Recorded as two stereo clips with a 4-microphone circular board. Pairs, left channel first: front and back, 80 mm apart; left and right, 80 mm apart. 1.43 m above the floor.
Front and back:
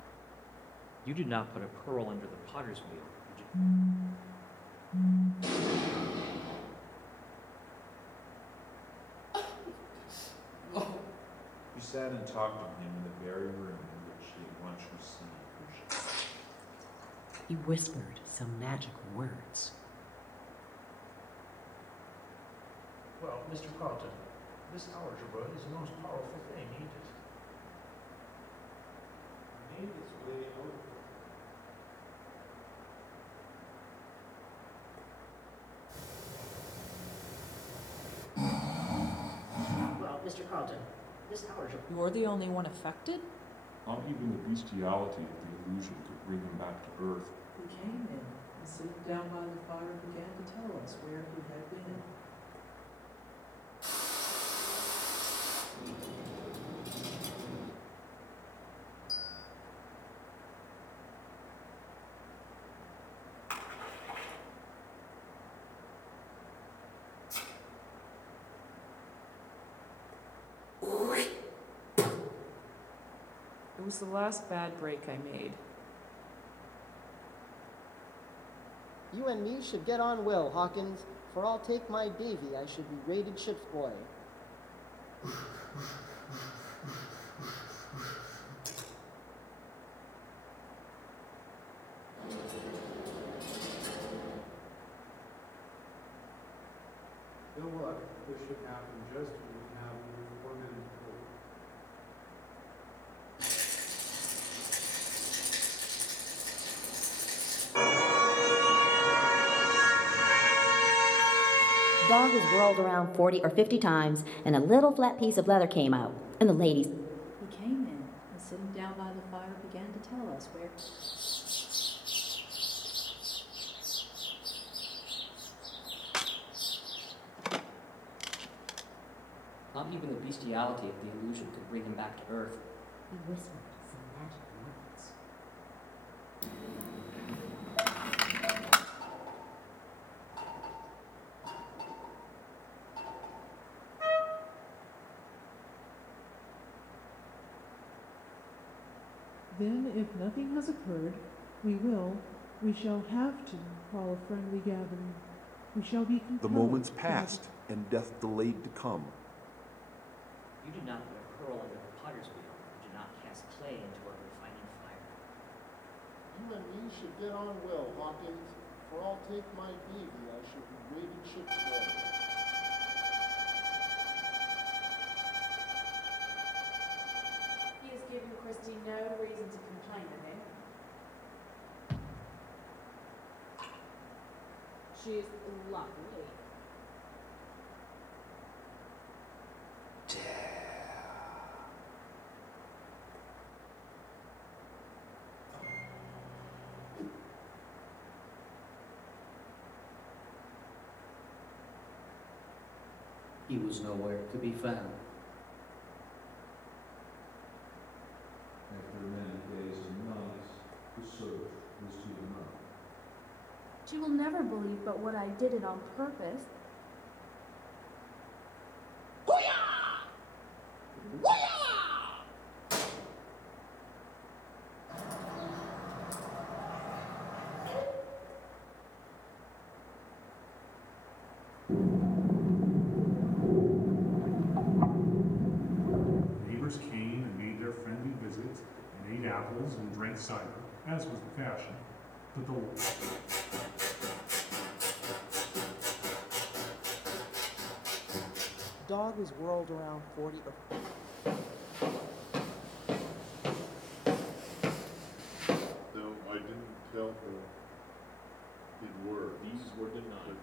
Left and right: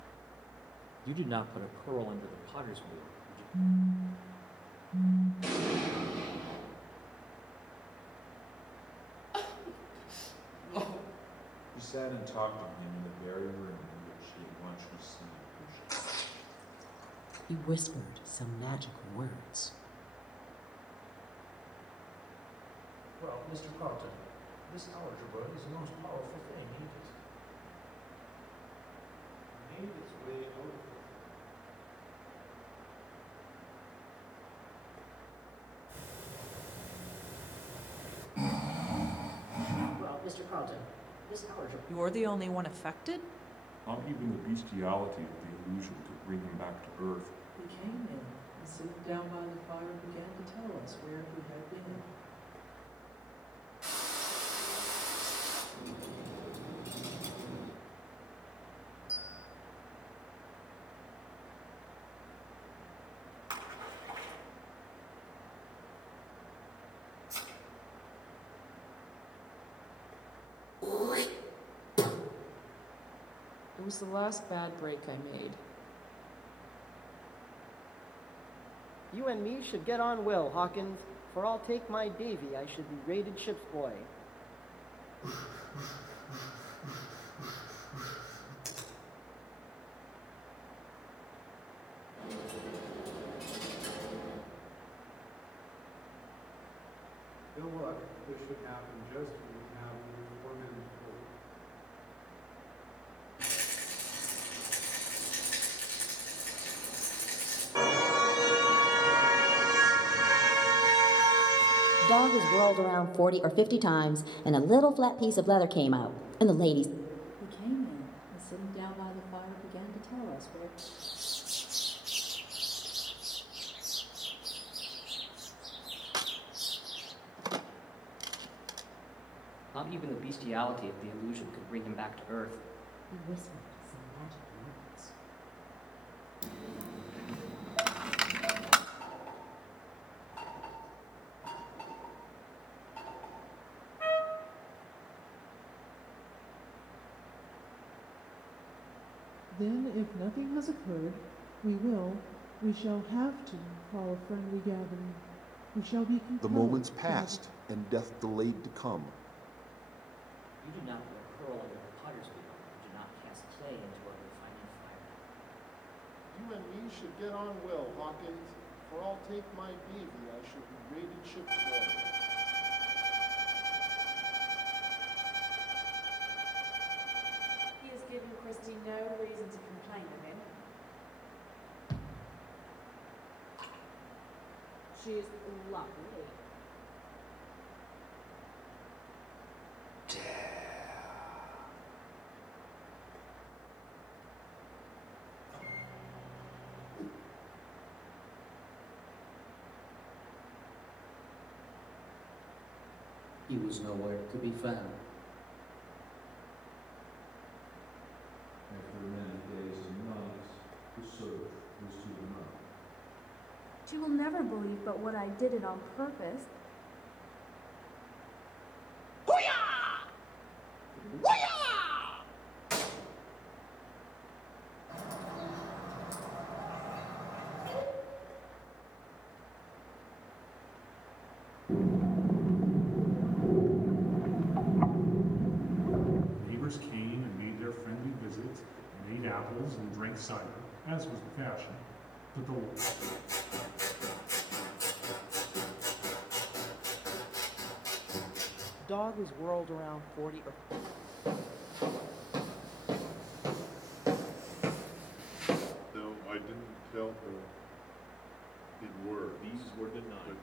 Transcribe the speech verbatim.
You did not put a pearl under the potter's wheel, did you? Oh. You sat and talked to him in the very room in which he had once received worship. He whispered some magical words. Well, Mister Carlton, this algebra is the most powerful thing, ain't it? Ain't it really wonderful? Well, Mister Carlton, this algebra... You're the only one affected? Not even the bestiality of the illusion could bring him back to Earth. He came in and sitting down by the fire began to tell us where he had been. It was the last bad break I made. You and me should get on well, Hawkins. For I'll take my Davy, I should be rated ship's boy. Ill luck, this should happen just when we have only four minutes to go. Dog was whirled around forty or fifty times, and a little flat piece of leather came out. And the ladies... He came in, and sitting down by the fire began to tell us where... Not even the bestiality of the illusion could bring him back to Earth. He whispered some magic words. Then, if nothing has occurred, we will, we shall have to call a friendly gathering. We shall be compelled. The moments passed, and death delayed to come. You did not put a pearl under the potter's wheel. You did not cast clay into a refining fire. You and me should get on well, Hawkins. For I'll take my Davy, I should be rated ship's boy. He has given Christy no reason to complain of him. She is lovely. He was nowhere to be found. After many days and months, the search was given up. She will never believe but what I did it on purpose. Hoo-yah! Hoo-yah! Neighbors came and made their friendly visits and ate apples and drank cider, as was the fashion. But the dog was whirled around forty or No, I didn't tell her his word. These were denied.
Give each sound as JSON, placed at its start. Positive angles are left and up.
{"t": 1.1, "sound": "a man speaking", "azimuth_deg": -70, "distance_m": 0.7}
{"t": 3.5, "sound": "a phone buzzing", "azimuth_deg": -35, "distance_m": 1.9}
{"t": 5.4, "sound": "an explosion", "azimuth_deg": -5, "distance_m": 7.5}
{"t": 9.3, "sound": "crying", "azimuth_deg": 15, "distance_m": 2.5}
{"t": 11.8, "sound": "a man speaking", "azimuth_deg": 60, "distance_m": 2.0}
{"t": 15.9, "sound": "a splash", "azimuth_deg": 50, "distance_m": 3.5}
{"t": 17.5, "sound": "a woman speaking", "azimuth_deg": 70, "distance_m": 0.9}
{"t": 23.2, "sound": "a man speaking", "azimuth_deg": -75, "distance_m": 5.5}
{"t": 29.5, "sound": "a man speaking", "azimuth_deg": -20, "distance_m": 3.5}
{"t": 35.9, "sound": "ticking", "azimuth_deg": -140, "distance_m": 2.0}
{"t": 38.4, "sound": "snoring", "azimuth_deg": -20, "distance_m": 8.5}
{"t": 40.0, "sound": "a man speaking", "azimuth_deg": -75, "distance_m": 5.0}
{"t": 41.9, "sound": "a woman speaking", "azimuth_deg": 5, "distance_m": 0.6}
{"t": 43.9, "sound": "a man speaking", "azimuth_deg": -150, "distance_m": 1.9}
{"t": 47.6, "sound": "a woman speaking", "azimuth_deg": -50, "distance_m": 3.5}
{"t": 53.8, "sound": "frying", "azimuth_deg": -5, "distance_m": 6.5}
{"t": 55.7, "sound": "a dropped coin", "azimuth_deg": -135, "distance_m": 3.0}
{"t": 59.1, "sound": "a bell", "azimuth_deg": 35, "distance_m": 2.5}
{"t": 63.5, "sound": "a splash", "azimuth_deg": -65, "distance_m": 6.0}
{"t": 67.3, "sound": "a thud", "azimuth_deg": -45, "distance_m": 4.0}
{"t": 70.8, "sound": "throat clearing", "azimuth_deg": 60, "distance_m": 1.7}
{"t": 73.8, "sound": "a woman speaking", "azimuth_deg": 120, "distance_m": 1.1}
{"t": 79.1, "sound": "a man speaking", "azimuth_deg": 25, "distance_m": 0.8}
{"t": 85.2, "sound": "breathing", "azimuth_deg": -40, "distance_m": 7.0}
{"t": 88.6, "sound": "a finger snap", "azimuth_deg": -5, "distance_m": 6.0}
{"t": 92.2, "sound": "a dropped coin", "azimuth_deg": 0, "distance_m": 9.0}
{"t": 97.5, "sound": "a man speaking", "azimuth_deg": -35, "distance_m": 6.5}
{"t": 103.4, "sound": "a rattle", "azimuth_deg": 20, "distance_m": 5.5}
{"t": 107.8, "sound": "a car horn", "azimuth_deg": -50, "distance_m": 3.0}
{"t": 112.0, "sound": "a woman speaking", "azimuth_deg": 70, "distance_m": 0.7}
{"t": 117.4, "sound": "a woman speaking", "azimuth_deg": 85, "distance_m": 2.5}
{"t": 120.8, "sound": "a bird", "azimuth_deg": -5, "distance_m": 1.2}
{"t": 126.1, "sound": "a crack", "azimuth_deg": -100, "distance_m": 0.6}
{"t": 129.7, "sound": "a man speaking", "azimuth_deg": 15, "distance_m": 1.9}
{"t": 133.1, "sound": "a woman speaking", "azimuth_deg": -115, "distance_m": 1.1}
{"t": 136.4, "sound": "a dropped coin", "azimuth_deg": -35, "distance_m": 0.7}
{"t": 139.0, "sound": "knocking", "azimuth_deg": 15, "distance_m": 7.0}
{"t": 144.0, "sound": "a trumpet", "azimuth_deg": 145, "distance_m": 1.2}
{"t": 149.5, "sound": "a woman speaking", "azimuth_deg": -60, "distance_m": 0.6}
{"t": 156.4, "sound": "a man speaking", "azimuth_deg": -125, "distance_m": 0.6}
{"t": 160.6, "sound": "a man speaking", "azimuth_deg": -80, "distance_m": 3.5}
{"t": 166.3, "sound": "a man speaking", "azimuth_deg": 0, "distance_m": 2.0}
{"t": 171.5, "sound": "a violin", "azimuth_deg": 45, "distance_m": 0.8}
{"t": 177.8, "sound": "a woman speaking", "azimuth_deg": -40, "distance_m": 4.5}
{"t": 181.9, "sound": "a thud", "azimuth_deg": 115, "distance_m": 2.5}
{"t": 183.6, "sound": "dripping", "azimuth_deg": -50, "distance_m": 4.0}
{"t": 184.9, "sound": "a woman speaking", "azimuth_deg": 35, "distance_m": 1.0}
{"t": 190.1, "sound": "whispering", "azimuth_deg": -20, "distance_m": 6.0}
{"t": 195.5, "sound": "a microwave", "azimuth_deg": -20, "distance_m": 6.0}
{"t": 196.9, "sound": "a whoosh", "azimuth_deg": 95, "distance_m": 2.0}
{"t": 203.5, "sound": "a man speaking", "azimuth_deg": -110, "distance_m": 3.0}
{"t": 208.7, "sound": "a man speaking", "azimuth_deg": -20, "distance_m": 8.0}
{"t": 213.9, "sound": "a woman speaking", "azimuth_deg": 140, "distance_m": 1.1}
{"t": 219.3, "sound": "a shout", "azimuth_deg": 170, "distance_m": 0.5}
{"t": 222.7, "sound": "a gunshot", "azimuth_deg": 5, "distance_m": 5.5}
{"t": 224.9, "sound": "a bird", "azimuth_deg": -40, "distance_m": 6.0}
{"t": 231.7, "sound": "breathing", "azimuth_deg": 175, "distance_m": 1.3}
{"t": 236.3, "sound": "a man speaking", "azimuth_deg": -55, "distance_m": 6.5}
{"t": 242.8, "sound": "scissors", "azimuth_deg": 45, "distance_m": 2.5}
{"t": 248.8, "sound": "a woman speaking", "azimuth_deg": 20, "distance_m": 0.6}
{"t": 250.7, "sound": "footsteps", "azimuth_deg": -75, "distance_m": 4.0}
{"t": 255.9, "sound": "a man speaking", "azimuth_deg": 175, "distance_m": 1.2}
{"t": 259.4, "sound": "a man speaking", "azimuth_deg": 155, "distance_m": 1.0}